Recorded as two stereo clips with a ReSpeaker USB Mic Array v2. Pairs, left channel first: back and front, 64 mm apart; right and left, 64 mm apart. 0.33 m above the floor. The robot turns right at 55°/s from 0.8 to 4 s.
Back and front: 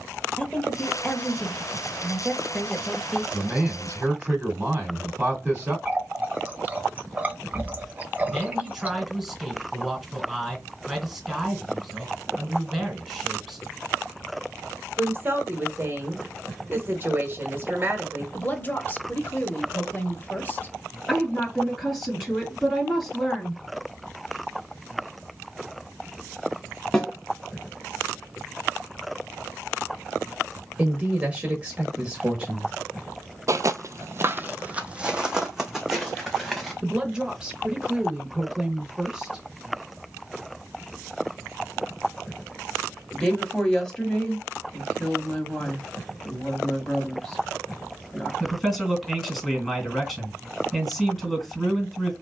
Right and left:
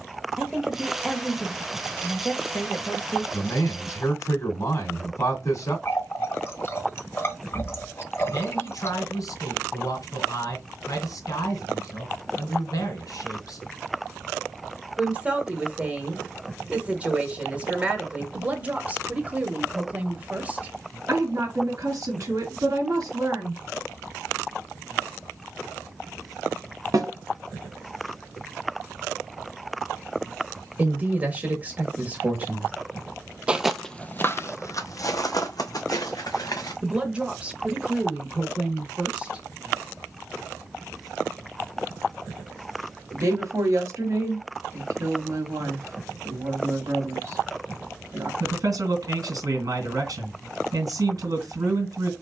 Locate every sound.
0.4 s a woman speaking: 160° left, 1.1 m; by 3.2 s 65° right, 1.1 m
3.3 s a man speaking: 95° right, 2 m; by 5.8 s 60° right, 2 m
5.8 s a running tap: 55° right, 1.0 m
8.3 s a man speaking: 85° right, 2 m
15.0 s a woman speaking: 30° left, 1.3 m
18.3 s a woman speaking: 140° left, 1.1 m
21.1 s a woman speaking: 85° left, 2.5 m
26.9 s a snare drum: 100° left, 1.5 m
30.8 s a man speaking: 50° left, 1.0 m
33.5 s footsteps: 20° left, 0.5 m; by 36.7 s 90° right, 1.7 m
36.8 s a woman speaking: 50° left, 0.9 m
43.1 s a woman speaking: 105° left, 1.8 m
48.4 s a man speaking: 95° left, 2.5 m